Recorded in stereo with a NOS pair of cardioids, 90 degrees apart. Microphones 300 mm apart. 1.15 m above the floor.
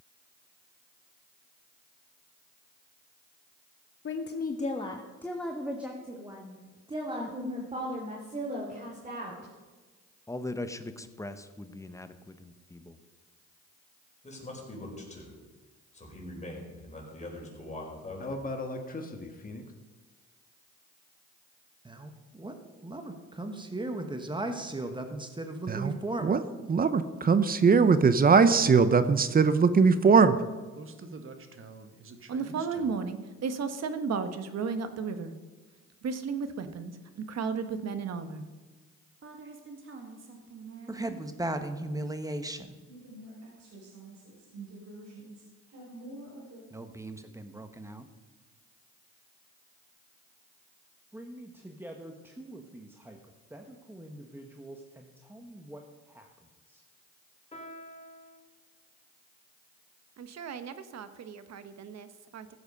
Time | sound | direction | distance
4.0 | a woman speaking | 45° left | 1.0 m
10.3 | a man speaking | 10° left | 1.1 m
14.2 | a man speaking | 25° left | 5 m
18.2 | a man speaking | 30° left | 1.6 m
21.9 | a man speaking | 15° right | 1.3 m
25.7 | a man speaking | 30° right | 0.7 m
30.8 | a man speaking | 45° right | 1.7 m
32.3 | a woman speaking | 60° right | 1.3 m
39.2 | a woman speaking | 45° right | 2 m
40.9 | a woman speaking | 10° right | 1.3 m
42.9 | a woman speaking | 65° right | 4.5 m
46.7 | a man speaking | 10° right | 1.2 m
51.1 | a man speaking | 5° right | 1.3 m
57.5 | a piano | 20° left | 2.5 m
60.2 | a woman speaking | 60° right | 1.2 m